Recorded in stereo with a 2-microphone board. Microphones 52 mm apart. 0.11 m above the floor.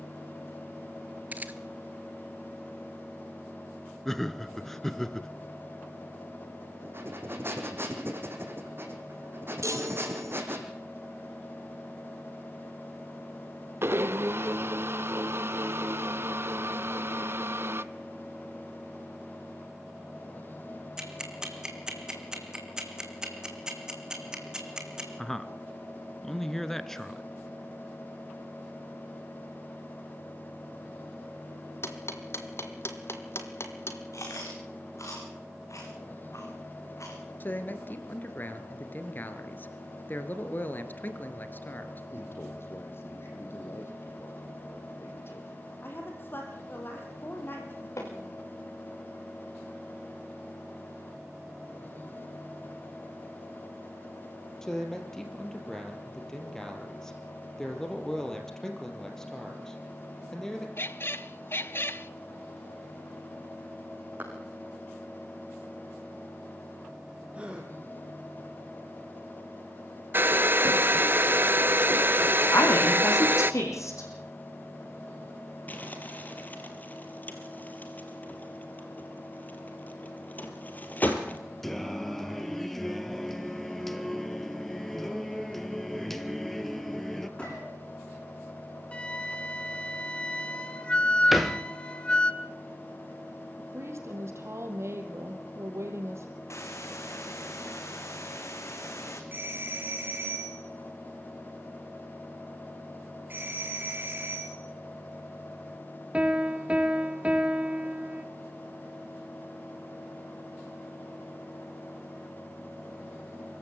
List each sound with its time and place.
1.3 s a camera shutter: 35° right (ahead or behind), 1.0 m
4.0 s laughter: 5° left (ahead or behind), 1.2 m
6.8 s breathing: 45° right (ahead or behind), 3 m
9.6 s a chime: 70° right (ahead or behind), 3 m
13.8 s a blender: 50° right (ahead or behind), 0.6 m
21.0 s ticking: 15° right (ahead or behind), 2 m
25.2 s a man speaking: 5° left (ahead or behind), 1.3 m
31.8 s ticking: 55° left (ahead or behind), 1.5 m
34.1 s chewing: 70° left (ahead or behind), 5.5 m
37.4 s a man speaking: 40° left (ahead or behind), 2 m
42.1 s a man speaking: 50° left (ahead or behind), 4.5 m
45.8 s a woman speaking: 40° left (ahead or behind), 4.5 m
48.0 s hammering: 85° left, 6 m
54.6 s a man speaking: 10° left (ahead or behind), 3 m
60.8 s a squeak: 45° left (ahead or behind), 0.7 m
64.2 s a clap: 35° right (ahead or behind), 6 m
67.3 s a gasp: 20° right (ahead or behind), 3 m
70.1 s a hair dryer: 45° right (ahead or behind), 0.6 m
72.5 s a woman speaking: 70° left (ahead or behind), 6.5 m
75.7 s crumpling: 30° left (ahead or behind), 2.5 m
81.6 s singing: 5° left (ahead or behind), 1.4 m
87.4 s a gunshot: 20° left (ahead or behind), 7 m
88.9 s a flute: 20° left (ahead or behind), 1.1 m
91.3 s a thud: 5° right (ahead or behind), 2 m
93.6 s a woman speaking: 60° right (ahead or behind), 4 m
96.5 s a hiss: 60° left (ahead or behind), 2.5 m
99.3 s a doorbell: 40° right (ahead or behind), 3 m
106.1 s a piano: 25° right (ahead or behind), 1.8 m